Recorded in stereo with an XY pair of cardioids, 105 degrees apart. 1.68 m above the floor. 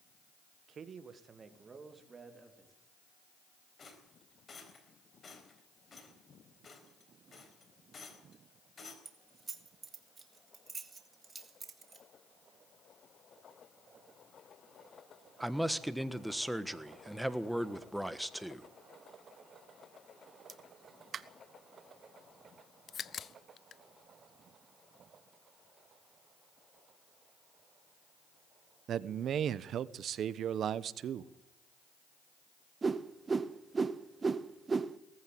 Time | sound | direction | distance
0.7 | a man speaking | 55° right | 1.5 m
3.8 | a rattle | 40° left | 4 m
9.1 | keys jangling | 30° right | 2 m
15.4 | a man speaking | 5° right | 1.3 m
20.5 | a pop | 50° right | 0.9 m
22.9 | a crack | 45° left | 0.6 m
28.9 | a man speaking | 60° right | 1.0 m
32.8 | a whoosh | 30° right | 0.8 m